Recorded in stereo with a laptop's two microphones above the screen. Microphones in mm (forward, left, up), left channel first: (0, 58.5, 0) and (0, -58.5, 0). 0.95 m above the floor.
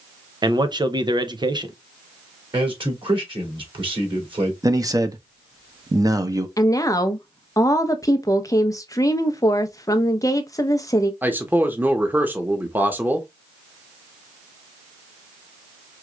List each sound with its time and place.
0.4 s a man speaking: 40° right (ahead or behind), 0.5 m
2.5 s a man speaking: 50° right (ahead or behind), 2.5 m
4.6 s a man speaking: 30° right (ahead or behind), 0.8 m
6.6 s a woman speaking: 30° left (ahead or behind), 0.7 m
11.2 s a man speaking: 15° right (ahead or behind), 1.1 m